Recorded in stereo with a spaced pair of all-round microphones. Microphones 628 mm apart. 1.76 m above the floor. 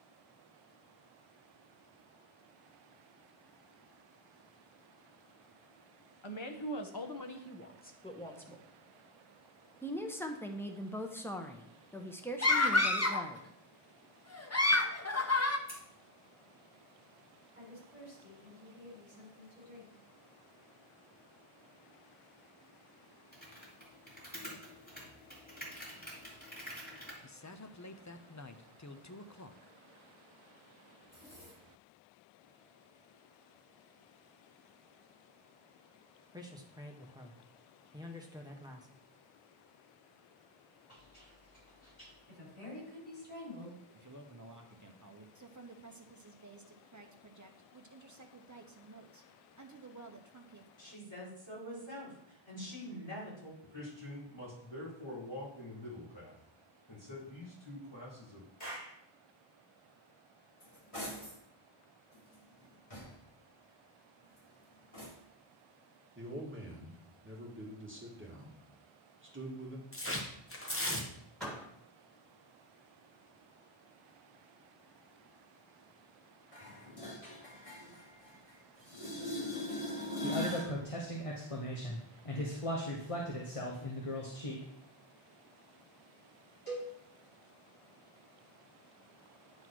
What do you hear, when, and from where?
6.2 s a woman speaking: 50° left (ahead or behind), 0.9 m; by 8.7 s centre (ahead or behind), 1.3 m
9.8 s a woman speaking: 5° left (ahead or behind), 0.8 m
12.4 s a scream: 25° left (ahead or behind), 0.8 m
15.7 s scissors: 35° left (ahead or behind), 3 m
17.6 s a woman speaking: 80° left, 5 m
23.3 s typing on a keyboard: 15° left (ahead or behind), 2.5 m
27.2 s a man speaking: 30° left (ahead or behind), 0.5 m
31.0 s a zipper: 80° left, 3.5 m
36.3 s a man speaking: 5° right (ahead or behind), 1.0 m
40.9 s chewing: 80° left, 4 m
42.3 s a woman speaking: 80° left, 4.5 m
43.9 s a man speaking: 30° right (ahead or behind), 1.0 m
45.4 s a woman speaking: 30° right (ahead or behind), 0.9 m
50.8 s a woman speaking: 45° left (ahead or behind), 4 m
53.6 s a man speaking: 40° left (ahead or behind), 4 m
58.6 s a clap: 60° left (ahead or behind), 4.5 m
60.6 s cutlery clinking: 60° left (ahead or behind), 2.5 m
66.2 s a man speaking: 20° right (ahead or behind), 1.9 m
69.9 s tearing paper: 20° left (ahead or behind), 1.1 m
71.4 s a door slam: centre (ahead or behind), 1.7 m
76.5 s dishes clattering: 60° left (ahead or behind), 2 m
80.2 s a man speaking: 60° left (ahead or behind), 1.2 m
86.7 s a cowbell: 55° left (ahead or behind), 4 m